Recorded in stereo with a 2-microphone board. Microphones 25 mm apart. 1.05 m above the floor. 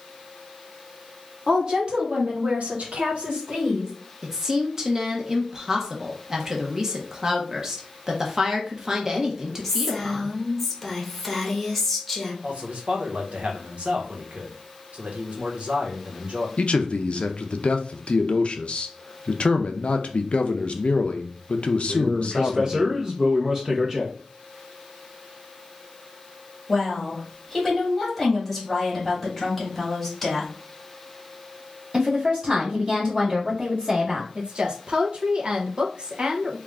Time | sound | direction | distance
1.5 | a woman speaking | 35° right (ahead or behind) | 1.8 m
4.2 | a woman speaking | 20° right (ahead or behind) | 0.9 m
9.6 | a woman speaking | centre (ahead or behind) | 1.4 m
12.4 | a man speaking | 60° right (ahead or behind) | 1.2 m
16.6 | a man speaking | 50° left (ahead or behind) | 0.6 m
21.9 | a man speaking | 20° right (ahead or behind) | 0.8 m
26.7 | a woman speaking | centre (ahead or behind) | 1.9 m
31.9 | a woman speaking | 30° right (ahead or behind) | 1.9 m
34.4 | a woman speaking | 45° right (ahead or behind) | 0.8 m